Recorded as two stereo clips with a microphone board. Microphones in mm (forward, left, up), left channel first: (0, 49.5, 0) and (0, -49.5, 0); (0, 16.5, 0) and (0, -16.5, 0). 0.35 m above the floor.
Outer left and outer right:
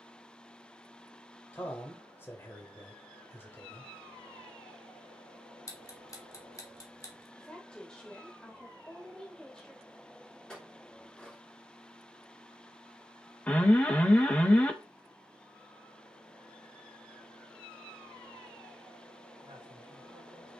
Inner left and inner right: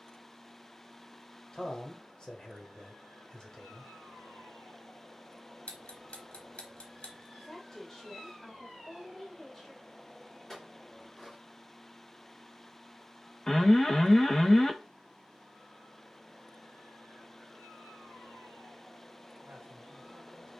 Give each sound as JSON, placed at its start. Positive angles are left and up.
{"t": 1.5, "sound": "a man speaking", "side_deg": 25, "distance_m": 1.3}
{"t": 5.7, "sound": "ticking", "side_deg": 35, "distance_m": 1.1}
{"t": 7.4, "sound": "a woman speaking", "side_deg": 10, "distance_m": 1.2}
{"t": 10.5, "sound": "a clink", "side_deg": 10, "distance_m": 3.0}
{"t": 13.5, "sound": "an alarm", "side_deg": 15, "distance_m": 0.6}
{"t": 19.4, "sound": "a man speaking", "side_deg": -40, "distance_m": 2.0}